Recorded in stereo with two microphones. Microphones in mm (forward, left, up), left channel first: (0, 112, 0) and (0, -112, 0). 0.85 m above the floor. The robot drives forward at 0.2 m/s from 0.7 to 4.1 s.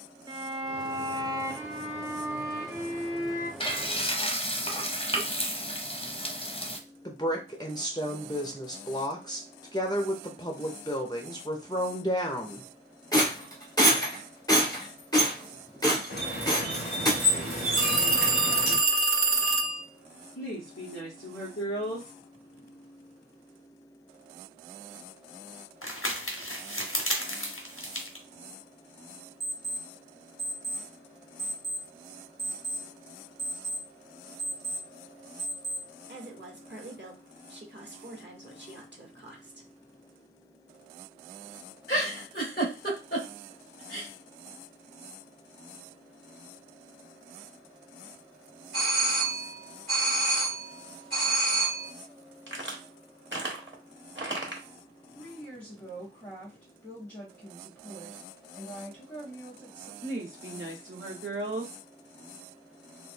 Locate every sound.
0.3 s a violin: 20° right (ahead or behind), 0.5 m; by 3.5 s 10° right (ahead or behind), 1.0 m
3.6 s frying: 25° left (ahead or behind), 0.7 m
7.0 s a woman speaking: 20° left (ahead or behind), 0.7 m
13.1 s a rattle: 15° left (ahead or behind), 1.3 m
16.1 s a squeak: 50° left (ahead or behind), 1.9 m
17.8 s a phone ringing: 70° right (ahead or behind), 0.6 m
20.4 s a woman speaking: 70° left (ahead or behind), 2 m
25.8 s crumpling: 70° left (ahead or behind), 0.9 m
29.4 s an alarm clock: centre (ahead or behind), 0.7 m
36.1 s a woman speaking: 55° right (ahead or behind), 1.3 m
41.9 s a giggle: 45° left (ahead or behind), 2.5 m
48.7 s a doorbell: 40° left (ahead or behind), 2.5 m
52.5 s a crack: 55° right (ahead or behind), 1.0 m
55.1 s a woman speaking: 15° left (ahead or behind), 1.6 m
60.0 s a woman speaking: 60° right (ahead or behind), 1.4 m